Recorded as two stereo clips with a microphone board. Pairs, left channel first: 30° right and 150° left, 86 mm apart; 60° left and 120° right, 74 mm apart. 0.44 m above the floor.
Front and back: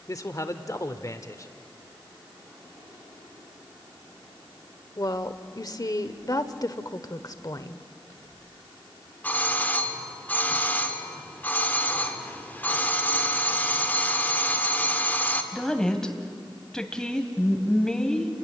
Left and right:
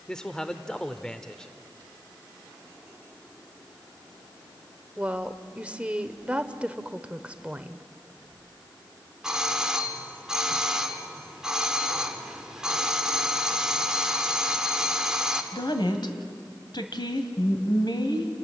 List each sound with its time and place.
0.1 s a man speaking: 15° right, 1.0 m
5.0 s a woman speaking: 50° right, 1.1 m
9.2 s a doorbell: 50° right, 1.5 m
15.5 s a woman speaking: 55° left, 2 m